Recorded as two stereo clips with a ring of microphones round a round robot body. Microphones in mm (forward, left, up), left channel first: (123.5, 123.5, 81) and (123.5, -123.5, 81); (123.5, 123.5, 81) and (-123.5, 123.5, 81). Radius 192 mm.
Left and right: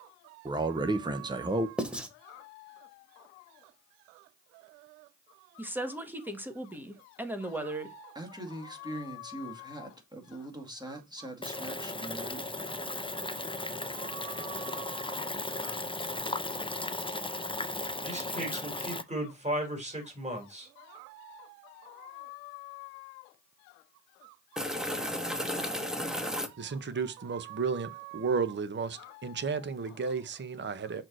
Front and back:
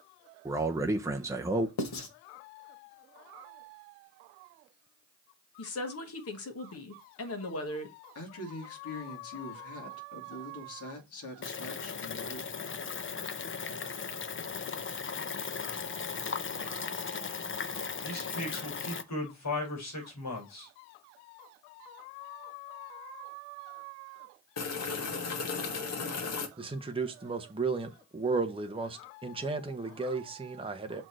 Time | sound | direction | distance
0.5 | a man speaking | 125° right | 0.7 m
1.8 | writing | 5° right | 1.5 m
5.6 | a woman speaking | 5° right | 1.6 m
8.2 | a man speaking | 15° right | 2.5 m
11.4 | boiling | 25° left | 0.8 m
18.0 | a man speaking | 25° right | 4 m
24.6 | boiling | straight ahead | 1.5 m
26.6 | a man speaking | 115° right | 0.8 m